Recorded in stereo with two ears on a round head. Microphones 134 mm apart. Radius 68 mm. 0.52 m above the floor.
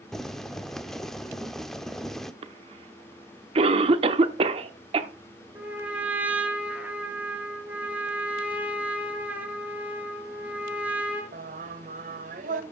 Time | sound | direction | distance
0.1 | boiling | 5° left (ahead or behind) | 0.7 m
2.4 | a cough | 40° right (ahead or behind) | 1.0 m
5.5 | a trumpet | 10° right (ahead or behind) | 2.5 m
11.3 | singing | 60° right (ahead or behind) | 1.2 m